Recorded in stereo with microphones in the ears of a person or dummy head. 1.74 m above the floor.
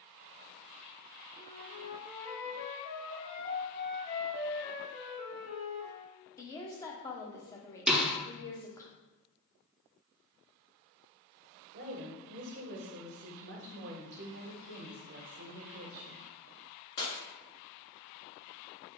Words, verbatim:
The years that followed the separation were years of... Later, Mister Whistler received much more than two hundred guineas for that single picture.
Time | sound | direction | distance
1.4 | a flute | 45° left (ahead or behind) | 1.3 m
6.4 | a woman speaking | 20° left (ahead or behind) | 0.7 m
7.9 | a snare drum | 5° right (ahead or behind) | 0.7 m
11.7 | a woman speaking | 45° right (ahead or behind) | 0.5 m
17.0 | breaking glass | 60° left (ahead or behind) | 2.0 m